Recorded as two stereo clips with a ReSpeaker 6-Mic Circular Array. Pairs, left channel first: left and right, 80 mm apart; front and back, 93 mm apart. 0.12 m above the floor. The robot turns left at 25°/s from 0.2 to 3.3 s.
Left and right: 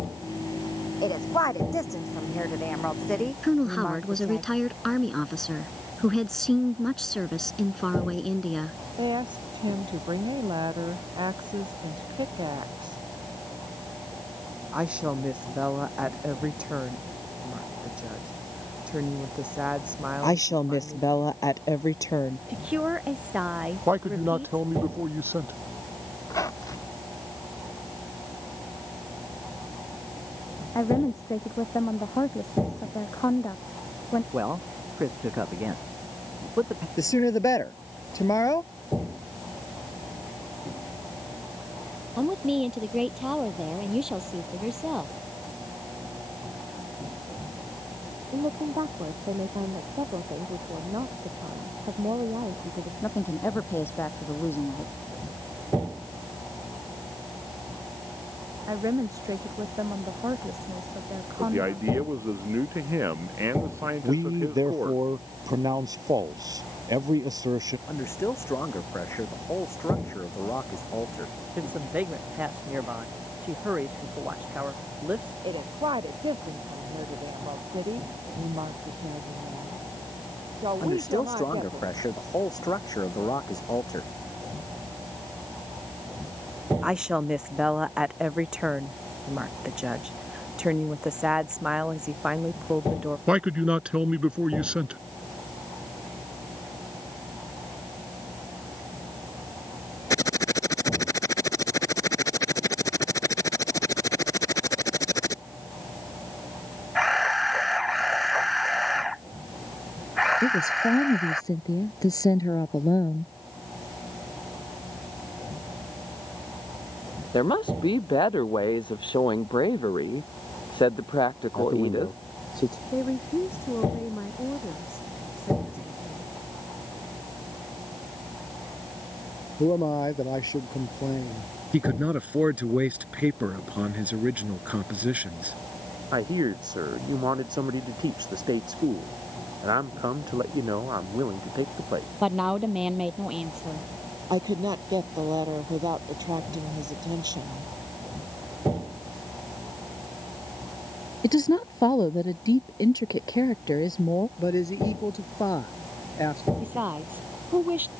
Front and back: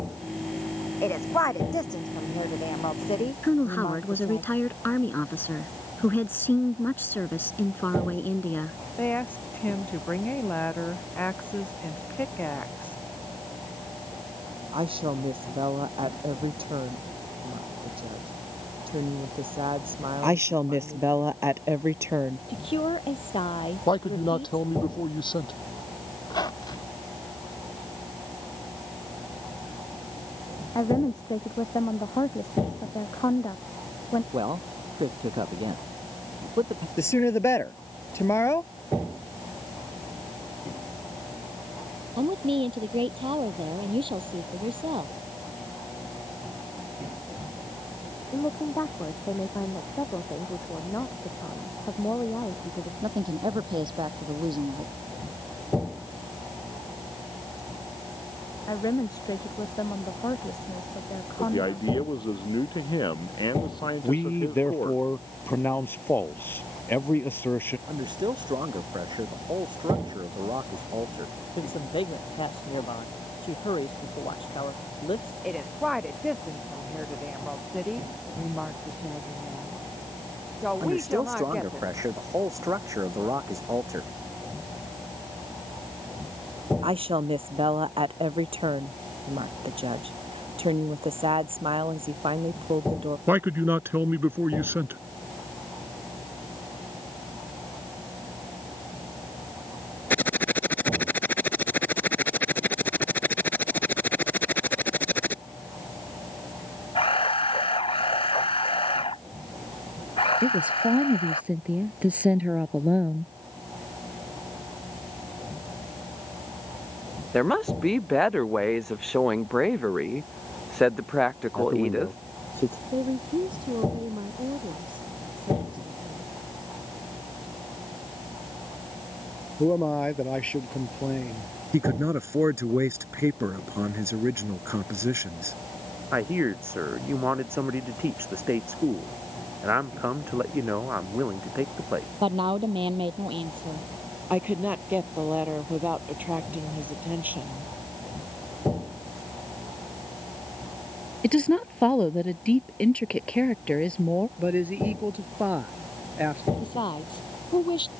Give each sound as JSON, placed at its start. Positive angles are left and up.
{"t": 1.0, "sound": "a woman speaking", "azimuth_deg": 65}
{"t": 3.4, "sound": "a woman speaking", "azimuth_deg": 15}
{"t": 9.0, "sound": "a woman speaking", "azimuth_deg": -70}
{"t": 14.7, "sound": "a woman speaking", "azimuth_deg": -165}
{"t": 20.2, "sound": "a woman speaking", "azimuth_deg": 125}
{"t": 22.5, "sound": "a woman speaking", "azimuth_deg": -15}
{"t": 23.9, "sound": "a man speaking", "azimuth_deg": -30}
{"t": 26.2, "sound": "a squeak", "azimuth_deg": 45}
{"t": 30.8, "sound": "a woman speaking", "azimuth_deg": 45}
{"t": 34.3, "sound": "a man speaking", "azimuth_deg": -155}
{"t": 37.0, "sound": "a woman speaking", "azimuth_deg": 55}
{"t": 42.2, "sound": "a woman speaking", "azimuth_deg": -175}
{"t": 48.3, "sound": "a woman speaking", "azimuth_deg": -60}
{"t": 53.0, "sound": "a woman speaking", "azimuth_deg": 150}
{"t": 58.7, "sound": "a woman speaking", "azimuth_deg": -45}
{"t": 61.4, "sound": "a man speaking", "azimuth_deg": -35}
{"t": 64.0, "sound": "a man speaking", "azimuth_deg": -65}
{"t": 67.9, "sound": "a man speaking", "azimuth_deg": 145}
{"t": 71.6, "sound": "a man speaking", "azimuth_deg": -20}
{"t": 75.4, "sound": "a woman speaking", "azimuth_deg": -90}
{"t": 80.8, "sound": "a man speaking", "azimuth_deg": 125}
{"t": 86.8, "sound": "a woman speaking", "azimuth_deg": -170}
{"t": 93.3, "sound": "a man speaking", "azimuth_deg": -150}
{"t": 100.1, "sound": "typing on a keyboard", "azimuth_deg": 65}
{"t": 107.0, "sound": "a camera shutter", "azimuth_deg": 0}
{"t": 110.4, "sound": "a woman speaking", "azimuth_deg": 110}
{"t": 117.3, "sound": "a woman speaking", "azimuth_deg": 85}
{"t": 121.5, "sound": "a man speaking", "azimuth_deg": 65}
{"t": 122.9, "sound": "a woman speaking", "azimuth_deg": 150}
{"t": 129.6, "sound": "a man speaking", "azimuth_deg": 75}
{"t": 131.7, "sound": "a man speaking", "azimuth_deg": -150}
{"t": 136.1, "sound": "a man speaking", "azimuth_deg": -115}
{"t": 142.2, "sound": "a woman speaking", "azimuth_deg": -170}
{"t": 144.3, "sound": "a woman speaking", "azimuth_deg": -110}
{"t": 151.2, "sound": "a woman speaking", "azimuth_deg": 75}
{"t": 154.4, "sound": "a man speaking", "azimuth_deg": 110}
{"t": 156.6, "sound": "a woman speaking", "azimuth_deg": -25}